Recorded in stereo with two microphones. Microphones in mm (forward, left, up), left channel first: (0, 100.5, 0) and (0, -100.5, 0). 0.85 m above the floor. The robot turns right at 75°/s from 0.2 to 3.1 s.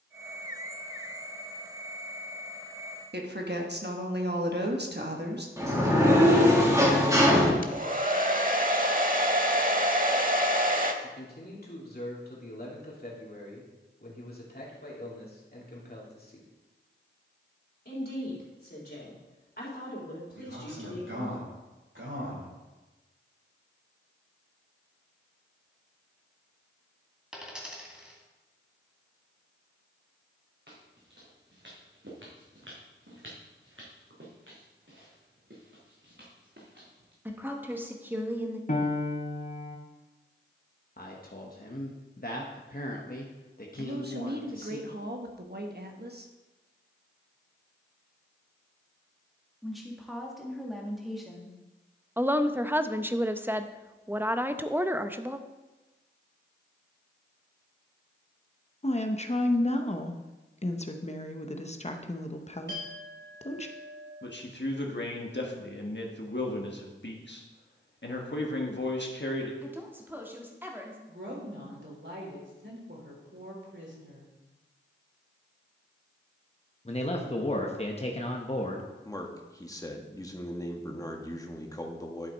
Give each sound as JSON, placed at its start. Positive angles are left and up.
{"t": 3.1, "sound": "a woman speaking", "side_deg": -55, "distance_m": 1.3}
{"t": 5.6, "sound": "a sliding door", "side_deg": -15, "distance_m": 1.9}
{"t": 7.6, "sound": "a hair dryer", "side_deg": -45, "distance_m": 0.8}
{"t": 11.0, "sound": "a man speaking", "side_deg": 50, "distance_m": 2.5}
{"t": 17.9, "sound": "a woman speaking", "side_deg": 55, "distance_m": 3.5}
{"t": 20.4, "sound": "a man speaking", "side_deg": -80, "distance_m": 4.0}
{"t": 27.3, "sound": "a dropped coin", "side_deg": -5, "distance_m": 2.5}
{"t": 30.7, "sound": "footsteps", "side_deg": -60, "distance_m": 4.0}
{"t": 37.2, "sound": "a woman speaking", "side_deg": -10, "distance_m": 1.1}
{"t": 38.7, "sound": "a piano", "side_deg": 45, "distance_m": 1.1}
{"t": 41.0, "sound": "a man speaking", "side_deg": 45, "distance_m": 1.0}
{"t": 43.8, "sound": "a man speaking", "side_deg": -55, "distance_m": 1.2}
{"t": 49.6, "sound": "a woman speaking", "side_deg": 0, "distance_m": 1.6}
{"t": 52.2, "sound": "a woman speaking", "side_deg": -10, "distance_m": 0.5}
{"t": 58.8, "sound": "a woman speaking", "side_deg": 35, "distance_m": 0.8}
{"t": 62.7, "sound": "a clink", "side_deg": -65, "distance_m": 3.5}
{"t": 64.2, "sound": "a man speaking", "side_deg": 60, "distance_m": 1.4}
{"t": 69.6, "sound": "a woman speaking", "side_deg": -10, "distance_m": 1.5}
{"t": 71.1, "sound": "a woman speaking", "side_deg": -65, "distance_m": 3.0}
{"t": 76.8, "sound": "a man speaking", "side_deg": 30, "distance_m": 0.9}
{"t": 79.0, "sound": "a man speaking", "side_deg": 15, "distance_m": 1.1}